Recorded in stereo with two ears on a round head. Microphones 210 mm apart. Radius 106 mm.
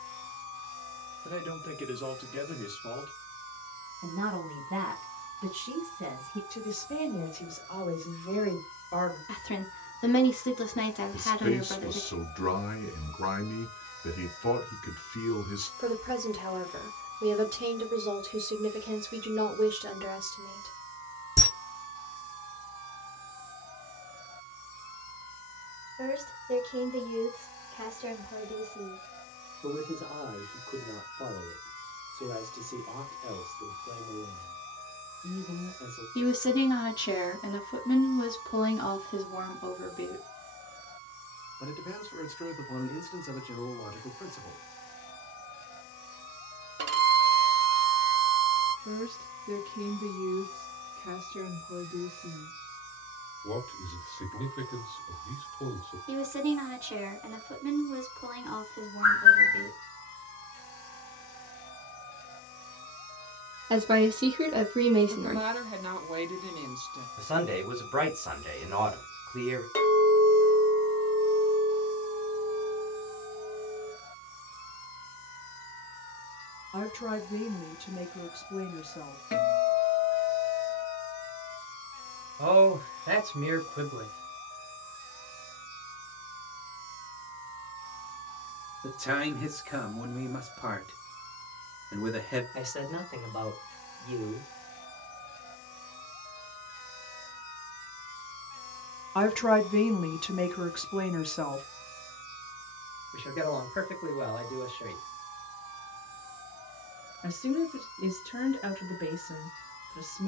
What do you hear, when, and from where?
1.2 s a man speaking: 20° right (ahead or behind), 0.8 m; by 3.2 s 25° left (ahead or behind), 1.1 m
4.0 s a woman speaking: 40° right (ahead or behind), 1.3 m
6.5 s a woman speaking: 35° left (ahead or behind), 1.2 m
9.3 s a woman speaking: 55° left (ahead or behind), 1.0 m
11.1 s a man speaking: 50° left (ahead or behind), 1.0 m
15.8 s a woman speaking: 40° right (ahead or behind), 1.8 m
21.4 s a camera shutter: 15° right (ahead or behind), 2 m
26.0 s a woman speaking: 30° right (ahead or behind), 1.8 m
29.6 s a man speaking: 10° right (ahead or behind), 1.4 m
36.1 s a woman speaking: 20° left (ahead or behind), 1.2 m
41.6 s a man speaking: 15° left (ahead or behind), 1.2 m
46.8 s a violin: 55° right (ahead or behind), 0.7 m
48.9 s a woman speaking: 40° right (ahead or behind), 0.9 m
53.4 s a man speaking: 15° left (ahead or behind), 1.2 m
56.1 s a woman speaking: 10° right (ahead or behind), 1.9 m
59.0 s a bird: 30° left (ahead or behind), 1.6 m
63.7 s a woman speaking: 20° right (ahead or behind), 0.6 m
65.1 s a woman speaking: 25° right (ahead or behind), 0.7 m
67.2 s a man speaking: 5° right (ahead or behind), 1.2 m
69.8 s a clink: 10° left (ahead or behind), 0.9 m
76.7 s a woman speaking: 25° left (ahead or behind), 0.7 m
79.3 s a guitar: 40° left (ahead or behind), 0.6 m
82.4 s a man speaking: 35° right (ahead or behind), 1.6 m
88.8 s a man speaking: centre (ahead or behind), 0.7 m
92.5 s a man speaking: centre (ahead or behind), 1.5 m
99.2 s a woman speaking: 5° left (ahead or behind), 0.8 m
103.1 s a man speaking: 35° left (ahead or behind), 0.9 m
107.2 s a woman speaking: 15° right (ahead or behind), 1.2 m